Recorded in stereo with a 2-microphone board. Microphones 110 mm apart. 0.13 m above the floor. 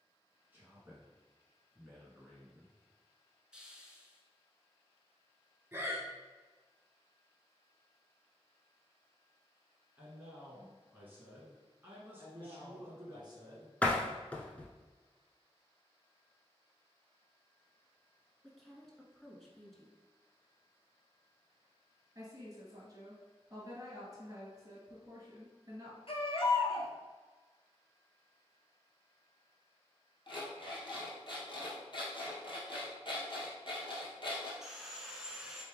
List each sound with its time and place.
0.5 s a man speaking: 20° right (ahead or behind), 1.6 m; by 2.8 s centre (ahead or behind), 1.6 m
3.5 s a hiss: 10° right (ahead or behind), 0.9 m
5.7 s breathing: 20° right (ahead or behind), 1.0 m
10.0 s a man speaking: 15° right (ahead or behind), 1.3 m
12.2 s a man speaking: 40° right (ahead or behind), 1.6 m
13.8 s a door slam: 15° left (ahead or behind), 0.9 m
18.4 s a woman speaking: centre (ahead or behind), 1.3 m
22.1 s a woman speaking: 30° right (ahead or behind), 1.9 m
26.1 s a baby crying: 60° left (ahead or behind), 1.4 m
30.3 s an alarm clock: 45° left (ahead or behind), 1.7 m
34.6 s sawing: 5° right (ahead or behind), 0.8 m